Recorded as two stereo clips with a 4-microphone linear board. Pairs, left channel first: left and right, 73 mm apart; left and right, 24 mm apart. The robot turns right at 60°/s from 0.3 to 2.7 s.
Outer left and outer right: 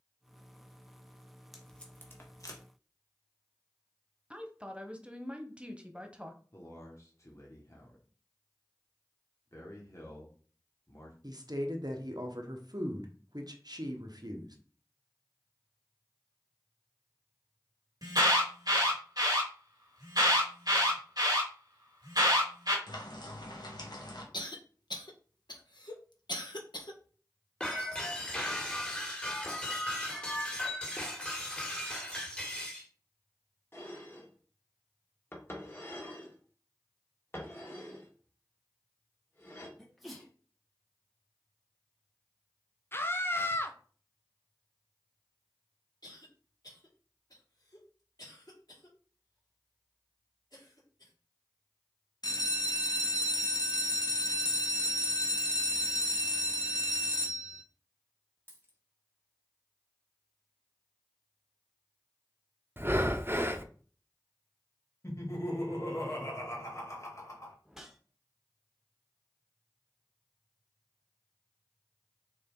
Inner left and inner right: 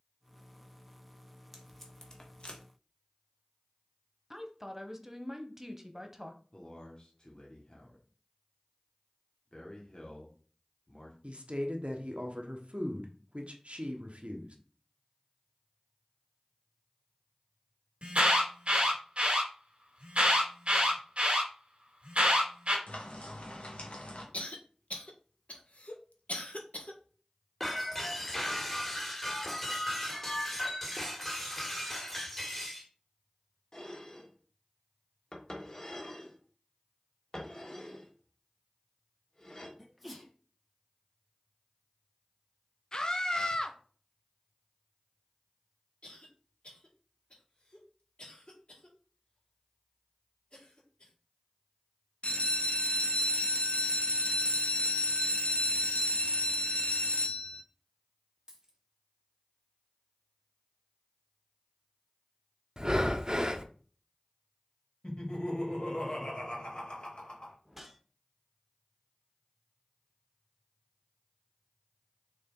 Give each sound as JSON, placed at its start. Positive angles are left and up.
{"t": 1.5, "sound": "tape being pulled", "side_deg": 0, "distance_m": 1.3}
{"t": 4.3, "sound": "a woman speaking", "side_deg": -15, "distance_m": 1.0}
{"t": 6.5, "sound": "a man speaking", "side_deg": 40, "distance_m": 1.7}
{"t": 11.2, "sound": "a woman speaking", "side_deg": -65, "distance_m": 1.1}
{"t": 18.0, "sound": "an alarm", "side_deg": -60, "distance_m": 2.0}
{"t": 22.9, "sound": "frying", "side_deg": 75, "distance_m": 1.6}
{"t": 24.3, "sound": "a cough", "side_deg": 80, "distance_m": 1.4}
{"t": 27.6, "sound": "breaking glass", "side_deg": 15, "distance_m": 1.6}
{"t": 33.7, "sound": "dishes clattering", "side_deg": 35, "distance_m": 1.5}
{"t": 39.8, "sound": "a sneeze", "side_deg": 0, "distance_m": 2.5}
{"t": 42.9, "sound": "a scream", "side_deg": 30, "distance_m": 1.0}
{"t": 46.0, "sound": "a cough", "side_deg": 60, "distance_m": 3.5}
{"t": 52.2, "sound": "a bell", "side_deg": 60, "distance_m": 0.7}
{"t": 58.5, "sound": "a dropped coin", "side_deg": -30, "distance_m": 1.8}
{"t": 62.8, "sound": "breathing", "side_deg": -30, "distance_m": 0.6}
{"t": 65.0, "sound": "laughter", "side_deg": 45, "distance_m": 2.5}
{"t": 67.7, "sound": "a whoosh", "side_deg": -5, "distance_m": 1.0}